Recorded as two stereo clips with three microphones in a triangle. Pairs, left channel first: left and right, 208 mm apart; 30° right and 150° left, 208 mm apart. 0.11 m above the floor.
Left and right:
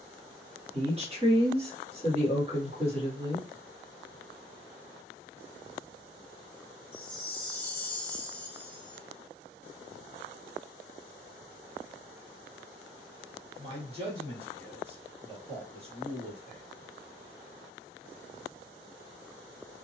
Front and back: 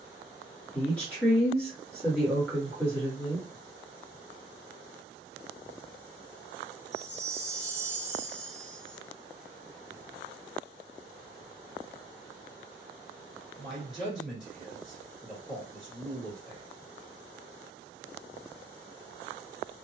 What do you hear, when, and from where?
0.7 s a woman speaking: 110° right, 1.8 m
6.9 s a chime: 105° left, 0.6 m
13.6 s a man speaking: 125° right, 1.5 m